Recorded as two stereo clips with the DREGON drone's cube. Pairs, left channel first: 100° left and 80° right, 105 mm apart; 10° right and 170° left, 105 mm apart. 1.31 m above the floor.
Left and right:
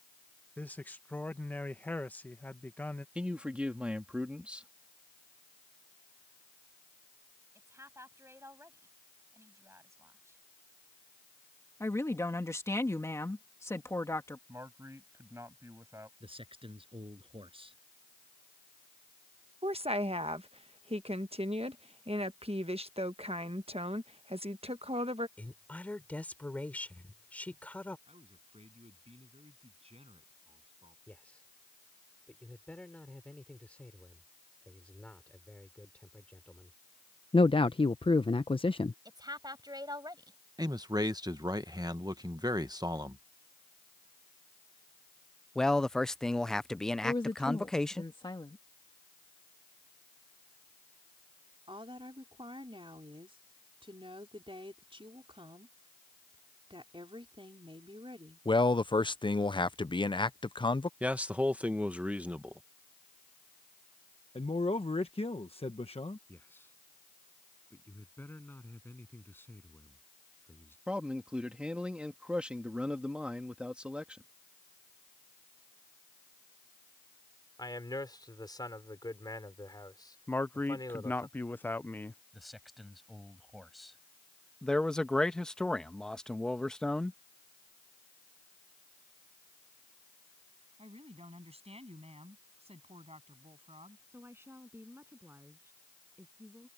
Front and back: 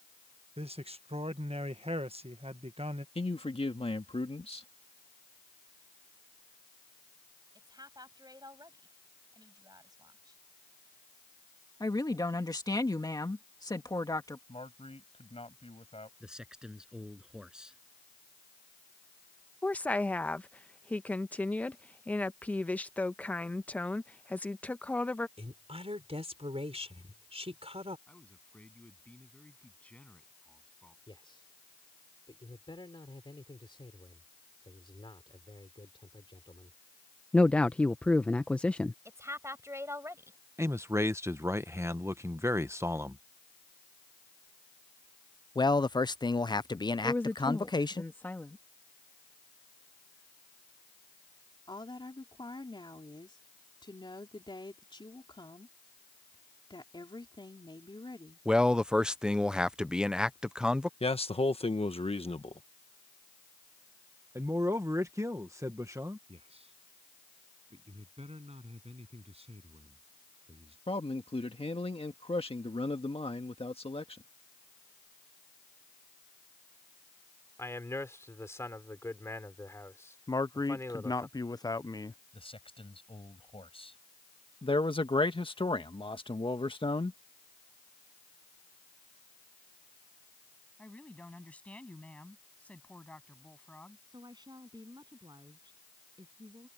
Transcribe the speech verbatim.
This extraordinary heresy had begun at... Can you forgive my imprudence? It's half after eight already, and he drew out his watch. I really don't understand you, ma'am, said poor Doctor Marguerite could not be without the sexton's old horse. Of course I have, he continued, in a peevish though kind tone, as he took hold of her. In utter desperation, she cut off. I was afraid you had been a very degenerate, Oswald. Yes, but you had better not have anything to say to him, for he's not a very good-tempered gentleman. No doubt he will prove an acquisition. It's half after eight already. Amos raised his right hand, looking very solemn. Well, the first thing will have to be an there act of convocation. Silent. All that I require now is to know the day that you will come, that everything may be ready. Well, the first thing will have to be an act of convocation. Yes, the whole thing was reasonable. And moreover, it kills, said Beauchamp. Yes, but you had better not have anything to say to him. For his problem included handling and crushing the run of the mine without selection. I am nurse to the son of the good man of the house. Marguerite could not be without me. The sexton's old horse. There was a great historian lost in Wolverstone. I really don't understand you, ma'am, said poor Doctor Bullfrog. So I shall be much obliged if you will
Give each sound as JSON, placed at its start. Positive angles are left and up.
{"t": 0.6, "sound": "a man speaking", "azimuth_deg": 175}
{"t": 3.1, "sound": "a man speaking", "azimuth_deg": 0}
{"t": 7.5, "sound": "a woman speaking", "azimuth_deg": -145}
{"t": 11.8, "sound": "a woman speaking", "azimuth_deg": 40}
{"t": 14.5, "sound": "a man speaking", "azimuth_deg": -20}
{"t": 16.2, "sound": "a man speaking", "azimuth_deg": -110}
{"t": 19.6, "sound": "a woman speaking", "azimuth_deg": -85}
{"t": 25.4, "sound": "a woman speaking", "azimuth_deg": 175}
{"t": 28.1, "sound": "a man speaking", "azimuth_deg": -85}
{"t": 31.1, "sound": "a man speaking", "azimuth_deg": 25}
{"t": 37.3, "sound": "a man speaking", "azimuth_deg": 65}
{"t": 39.0, "sound": "a woman speaking", "azimuth_deg": -130}
{"t": 40.6, "sound": "a man speaking", "azimuth_deg": -125}
{"t": 45.5, "sound": "a man speaking", "azimuth_deg": 15}
{"t": 47.0, "sound": "a woman speaking", "azimuth_deg": 60}
{"t": 51.7, "sound": "a woman speaking", "azimuth_deg": -50}
{"t": 58.5, "sound": "a man speaking", "azimuth_deg": 90}
{"t": 61.0, "sound": "a man speaking", "azimuth_deg": -5}
{"t": 64.3, "sound": "a man speaking", "azimuth_deg": 110}
{"t": 66.3, "sound": "a man speaking", "azimuth_deg": 170}
{"t": 70.9, "sound": "a man speaking", "azimuth_deg": 0}
{"t": 77.6, "sound": "a man speaking", "azimuth_deg": 50}
{"t": 80.3, "sound": "a man speaking", "azimuth_deg": 30}
{"t": 82.3, "sound": "a man speaking", "azimuth_deg": 10}
{"t": 84.6, "sound": "a man speaking", "azimuth_deg": 15}
{"t": 90.8, "sound": "a woman speaking", "azimuth_deg": -90}
{"t": 94.1, "sound": "a woman speaking", "azimuth_deg": -145}